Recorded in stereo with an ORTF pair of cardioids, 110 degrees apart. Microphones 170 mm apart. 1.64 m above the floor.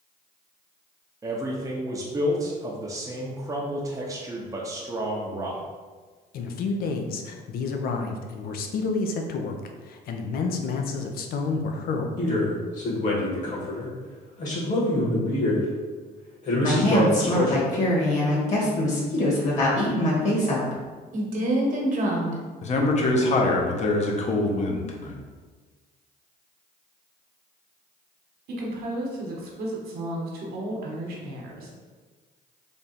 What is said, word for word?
Everything was built of the same crumble-textured but strong rock. In a few days, these arrived and were speedily set to work, and immense masses of stone were hurled. "Peter," said Wendy the Comforter, "I should love you in a beard." And my hands smelled like curry, and I guess the mosquitoes have about eaten my face up. He did and drummed. The temperature is higher, but there is a cold wind. He composed his exquisite songs to all Irish airs.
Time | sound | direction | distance
1.2 | a man speaking | 20° right | 0.7 m
6.3 | a man speaking | 65° left | 0.6 m
12.2 | a man speaking | 50° left | 1.7 m
16.6 | a woman speaking | 45° left | 1.7 m
21.1 | a woman speaking | 50° right | 1.1 m
22.6 | a man speaking | 40° left | 0.8 m
28.5 | a woman speaking | 65° right | 1.2 m